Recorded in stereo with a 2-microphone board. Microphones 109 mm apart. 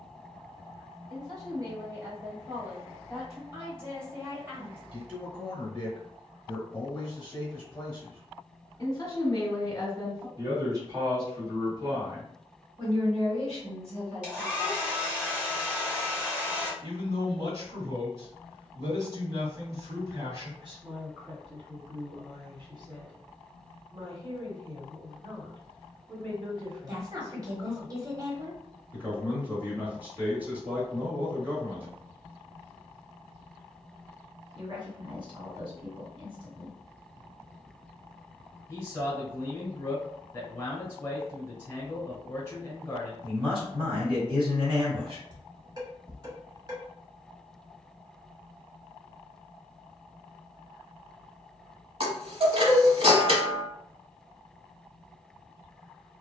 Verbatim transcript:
In such a melee as then followed, that tr- I dare say I am. Stick to a corner, Dick. They're always the safest places. In such a melee as then fo- The others paused for the reply. When your narrations have had success. Even though much provoked, let us do nothing through passion. A smile crept into her blue eye as she said, my hearing him or not would make no difference. That's not forgiveness, is it, Edward? The government of the United States is like no other government. He recognized all those people instantly. He saw the gleaming brook that wound its way through the tangle of orchard and garden. We must mind it isn't an ambush.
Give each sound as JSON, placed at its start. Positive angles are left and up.
{"t": 1.1, "sound": "a woman speaking", "side_deg": -45, "distance_m": 1.4}
{"t": 3.5, "sound": "a woman speaking", "side_deg": -25, "distance_m": 1.3}
{"t": 4.9, "sound": "a man speaking", "side_deg": 20, "distance_m": 0.9}
{"t": 8.8, "sound": "a woman speaking", "side_deg": 25, "distance_m": 1.0}
{"t": 10.4, "sound": "a man speaking", "side_deg": -35, "distance_m": 1.7}
{"t": 12.8, "sound": "a woman speaking", "side_deg": -30, "distance_m": 1.4}
{"t": 14.2, "sound": "a hair dryer", "side_deg": -10, "distance_m": 1.9}
{"t": 16.8, "sound": "a man speaking", "side_deg": -35, "distance_m": 1.8}
{"t": 20.6, "sound": "a woman speaking", "side_deg": -50, "distance_m": 2.0}
{"t": 26.9, "sound": "a woman speaking", "side_deg": -40, "distance_m": 1.1}
{"t": 28.9, "sound": "a man speaking", "side_deg": -15, "distance_m": 1.0}
{"t": 34.5, "sound": "a woman speaking", "side_deg": -50, "distance_m": 1.9}
{"t": 38.7, "sound": "a man speaking", "side_deg": 20, "distance_m": 1.1}
{"t": 43.2, "sound": "a man speaking", "side_deg": -55, "distance_m": 1.7}
{"t": 45.3, "sound": "dishes clattering", "side_deg": -40, "distance_m": 1.1}
{"t": 52.0, "sound": "a chime", "side_deg": -60, "distance_m": 0.6}